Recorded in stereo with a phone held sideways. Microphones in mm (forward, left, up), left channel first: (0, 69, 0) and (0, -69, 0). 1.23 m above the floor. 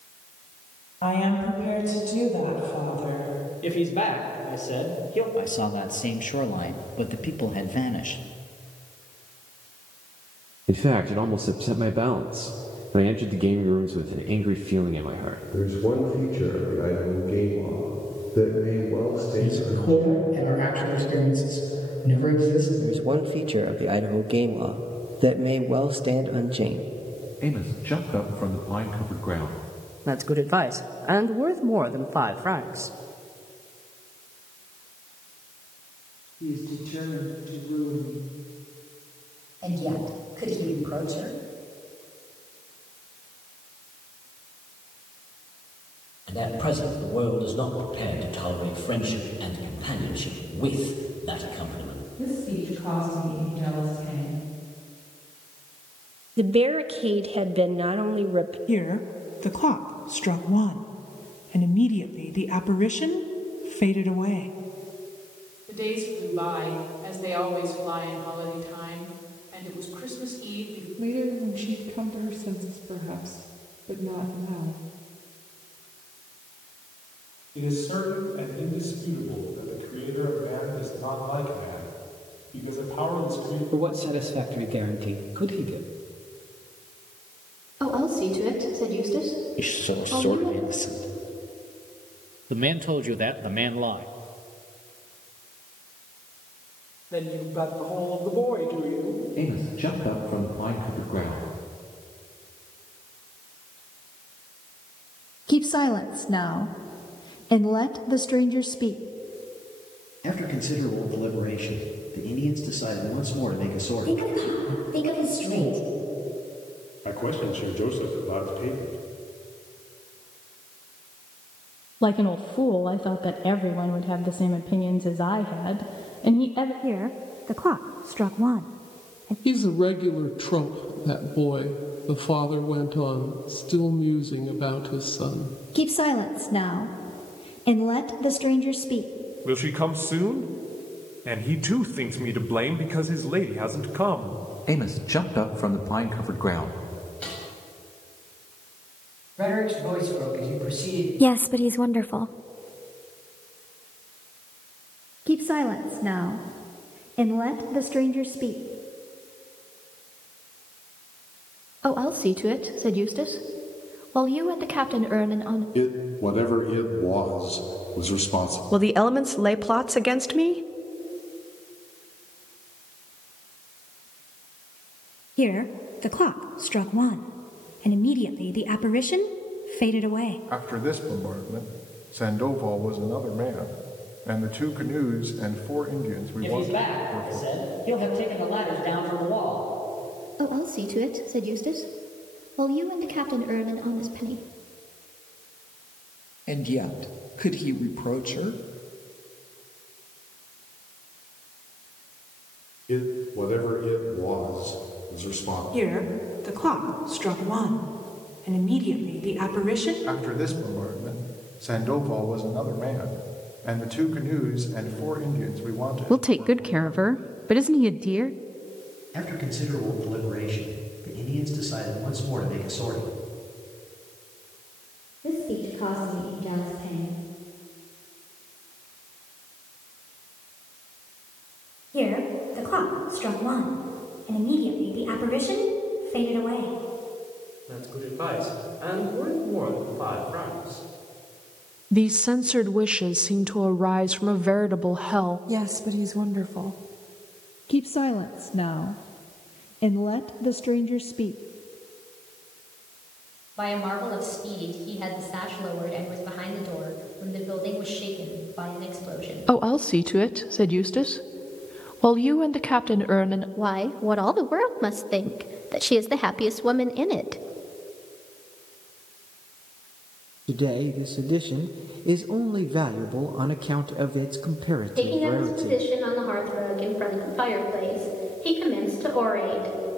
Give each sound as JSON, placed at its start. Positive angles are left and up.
{"t": 1.0, "sound": "a woman speaking", "side_deg": 60, "distance_m": 8.0}
{"t": 3.6, "sound": "a man speaking", "side_deg": 60, "distance_m": 4.0}
{"t": 5.4, "sound": "a man speaking", "side_deg": 70, "distance_m": 1.9}
{"t": 10.7, "sound": "a man speaking", "side_deg": -45, "distance_m": 0.9}
{"t": 15.5, "sound": "a man speaking", "side_deg": 25, "distance_m": 3.5}
{"t": 19.4, "sound": "a man speaking", "side_deg": 80, "distance_m": 9.0}
{"t": 22.8, "sound": "a man speaking", "side_deg": -45, "distance_m": 1.3}
{"t": 27.4, "sound": "a man speaking", "side_deg": 15, "distance_m": 2.0}
{"t": 30.1, "sound": "a woman speaking", "side_deg": -20, "distance_m": 1.0}
{"t": 36.4, "sound": "a woman speaking", "side_deg": 80, "distance_m": 3.5}
{"t": 39.6, "sound": "a woman speaking", "side_deg": -25, "distance_m": 6.0}
{"t": 46.3, "sound": "a man speaking", "side_deg": 35, "distance_m": 5.5}
{"t": 52.2, "sound": "a woman speaking", "side_deg": 15, "distance_m": 8.0}
{"t": 56.4, "sound": "a woman speaking", "side_deg": -45, "distance_m": 1.0}
{"t": 58.7, "sound": "a woman speaking", "side_deg": 60, "distance_m": 1.2}
{"t": 65.7, "sound": "a woman speaking", "side_deg": -15, "distance_m": 6.5}
{"t": 71.0, "sound": "a woman speaking", "side_deg": -40, "distance_m": 2.0}
{"t": 77.5, "sound": "a man speaking", "side_deg": 50, "distance_m": 6.5}
{"t": 83.7, "sound": "a man speaking", "side_deg": -45, "distance_m": 1.8}
{"t": 87.8, "sound": "a woman speaking", "side_deg": -10, "distance_m": 5.0}
{"t": 89.6, "sound": "a man speaking", "side_deg": 65, "distance_m": 1.8}
{"t": 92.5, "sound": "a man speaking", "side_deg": -80, "distance_m": 0.8}
{"t": 97.1, "sound": "a woman speaking", "side_deg": 20, "distance_m": 4.5}
{"t": 99.4, "sound": "a man speaking", "side_deg": 90, "distance_m": 2.5}
{"t": 105.5, "sound": "a woman speaking", "side_deg": 30, "distance_m": 1.1}
{"t": 110.2, "sound": "a man speaking", "side_deg": 65, "distance_m": 3.0}
{"t": 114.0, "sound": "a woman speaking", "side_deg": 90, "distance_m": 9.5}
{"t": 117.0, "sound": "a man speaking", "side_deg": 65, "distance_m": 3.0}
{"t": 122.0, "sound": "a woman speaking", "side_deg": 35, "distance_m": 0.9}
{"t": 126.8, "sound": "a woman speaking", "side_deg": -15, "distance_m": 0.6}
{"t": 129.4, "sound": "a woman speaking", "side_deg": 40, "distance_m": 1.2}
{"t": 135.8, "sound": "a woman speaking", "side_deg": 45, "distance_m": 1.5}
{"t": 139.4, "sound": "a man speaking", "side_deg": -15, "distance_m": 1.6}
{"t": 144.7, "sound": "a man speaking", "side_deg": 25, "distance_m": 1.7}
{"t": 147.2, "sound": "a snare drum", "side_deg": 10, "distance_m": 9.0}
{"t": 149.4, "sound": "a man speaking", "side_deg": -10, "distance_m": 8.5}
{"t": 151.2, "sound": "a woman speaking", "side_deg": 15, "distance_m": 0.5}
{"t": 155.3, "sound": "a woman speaking", "side_deg": -10, "distance_m": 1.2}
{"t": 161.8, "sound": "a woman speaking", "side_deg": -10, "distance_m": 1.4}
{"t": 165.8, "sound": "a man speaking", "side_deg": 50, "distance_m": 2.0}
{"t": 168.7, "sound": "a woman speaking", "side_deg": 0, "distance_m": 0.8}
{"t": 175.4, "sound": "a woman speaking", "side_deg": 75, "distance_m": 0.9}
{"t": 180.5, "sound": "a man speaking", "side_deg": -15, "distance_m": 2.5}
{"t": 186.4, "sound": "a man speaking", "side_deg": 65, "distance_m": 8.0}
{"t": 190.4, "sound": "a woman speaking", "side_deg": -85, "distance_m": 2.0}
{"t": 196.5, "sound": "a woman speaking", "side_deg": 85, "distance_m": 1.5}
{"t": 202.9, "sound": "a man speaking", "side_deg": 65, "distance_m": 3.5}
{"t": 205.7, "sound": "a woman speaking", "side_deg": 0, "distance_m": 4.5}
{"t": 210.0, "sound": "a man speaking", "side_deg": 0, "distance_m": 3.0}
{"t": 216.1, "sound": "a woman speaking", "side_deg": -10, "distance_m": 0.5}
{"t": 219.1, "sound": "a man speaking", "side_deg": 0, "distance_m": 6.5}
{"t": 225.2, "sound": "a woman speaking", "side_deg": 55, "distance_m": 3.5}
{"t": 231.9, "sound": "a woman speaking", "side_deg": 15, "distance_m": 6.0}
{"t": 237.7, "sound": "a woman speaking", "side_deg": -15, "distance_m": 6.5}
{"t": 241.9, "sound": "a woman speaking", "side_deg": -10, "distance_m": 0.6}
{"t": 245.5, "sound": "a woman speaking", "side_deg": -25, "distance_m": 1.3}
{"t": 247.7, "sound": "a woman speaking", "side_deg": 45, "distance_m": 0.6}
{"t": 253.6, "sound": "a woman speaking", "side_deg": 0, "distance_m": 6.5}
{"t": 259.5, "sound": "a woman speaking", "side_deg": 10, "distance_m": 0.6}
{"t": 263.6, "sound": "a woman speaking", "side_deg": 0, "distance_m": 0.7}
{"t": 270.5, "sound": "a man speaking", "side_deg": -35, "distance_m": 0.9}
{"t": 275.0, "sound": "a woman speaking", "side_deg": 10, "distance_m": 6.0}